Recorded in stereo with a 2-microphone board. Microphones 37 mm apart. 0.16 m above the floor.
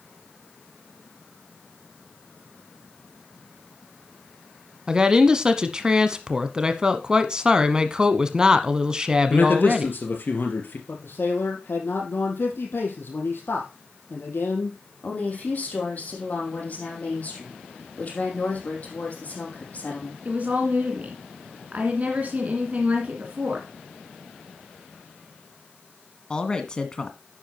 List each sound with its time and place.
4.9 s a woman speaking: 20° right (ahead or behind), 1.1 m
9.3 s a man speaking: 60° left (ahead or behind), 3 m
10.9 s a man speaking: 75° left (ahead or behind), 4.5 m
15.0 s a woman speaking: 45° left (ahead or behind), 5 m
20.2 s a woman speaking: 45° right (ahead or behind), 2 m
26.3 s a woman speaking: 20° left (ahead or behind), 1.7 m